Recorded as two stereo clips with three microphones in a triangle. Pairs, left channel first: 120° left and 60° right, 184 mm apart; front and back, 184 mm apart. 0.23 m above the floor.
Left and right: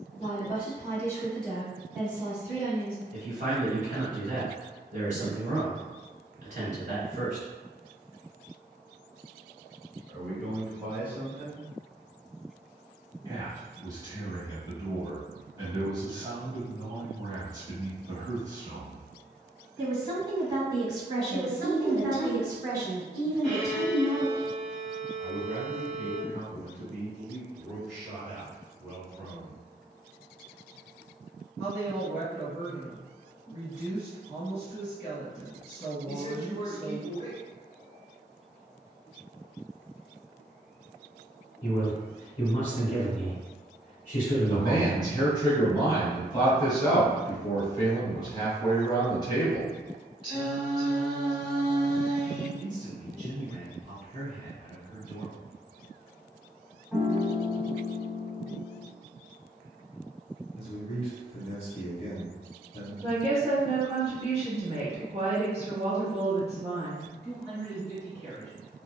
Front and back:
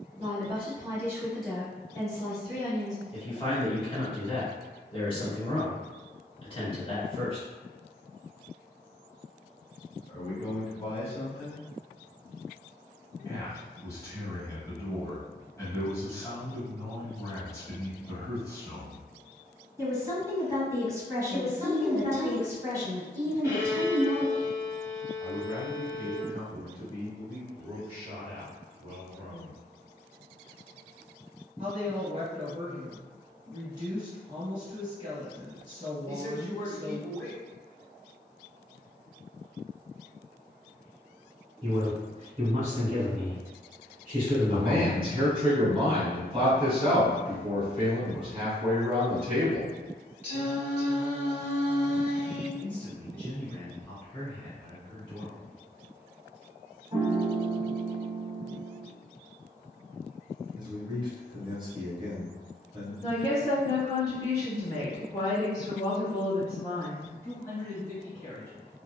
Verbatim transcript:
Line the button pie dish with the dough, then slice three onions. If you find that you cannot do that, there is something wrong. Attend to that first. Are we going to buy something? Cat was tearing at the door, and there was a sound of gnawing rats beneath the hearthstone. There was something about the expression. There was something even about the expression, even the tiny monkey. I would rather be paid for compliment to be believed. Throat shot out, well thrown. How they all wept over him, reduced almost to a skeleton. So he said you were so weak. You will. You must think of me. She's driven the man's hair-trigger mind and thought this out before Phelan was halfway around the table. Time. Instantly, Jimmy ran and popped her head out of her door. As we reached Finesky again, so I guess I've no contribution to make to quieting Sir Walter Bullivant's mind. two hundred fifty carriages.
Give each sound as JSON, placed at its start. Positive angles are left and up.
{"t": 0.2, "sound": "a woman speaking", "azimuth_deg": 155, "distance_m": 1.2}
{"t": 3.1, "sound": "a man speaking", "azimuth_deg": -45, "distance_m": 1.3}
{"t": 10.1, "sound": "a man speaking", "azimuth_deg": 15, "distance_m": 1.2}
{"t": 13.2, "sound": "a man speaking", "azimuth_deg": -40, "distance_m": 0.9}
{"t": 19.8, "sound": "a woman speaking", "azimuth_deg": -115, "distance_m": 1.4}
{"t": 21.3, "sound": "a woman speaking", "azimuth_deg": -125, "distance_m": 1.8}
{"t": 23.4, "sound": "a violin", "azimuth_deg": -165, "distance_m": 1.6}
{"t": 25.2, "sound": "a man speaking", "azimuth_deg": -50, "distance_m": 1.4}
{"t": 27.6, "sound": "a man speaking", "azimuth_deg": -150, "distance_m": 1.5}
{"t": 31.6, "sound": "a woman speaking", "azimuth_deg": 125, "distance_m": 1.9}
{"t": 36.1, "sound": "a man speaking", "azimuth_deg": -60, "distance_m": 1.1}
{"t": 41.6, "sound": "a man speaking", "azimuth_deg": 155, "distance_m": 1.2}
{"t": 44.5, "sound": "a man speaking", "azimuth_deg": 160, "distance_m": 1.4}
{"t": 50.2, "sound": "singing", "azimuth_deg": 120, "distance_m": 1.6}
{"t": 52.6, "sound": "a man speaking", "azimuth_deg": -75, "distance_m": 1.8}
{"t": 56.9, "sound": "a piano", "azimuth_deg": -140, "distance_m": 0.7}
{"t": 60.5, "sound": "a man speaking", "azimuth_deg": 135, "distance_m": 1.3}
{"t": 63.0, "sound": "a woman speaking", "azimuth_deg": -50, "distance_m": 1.2}
{"t": 67.2, "sound": "a man speaking", "azimuth_deg": 55, "distance_m": 1.6}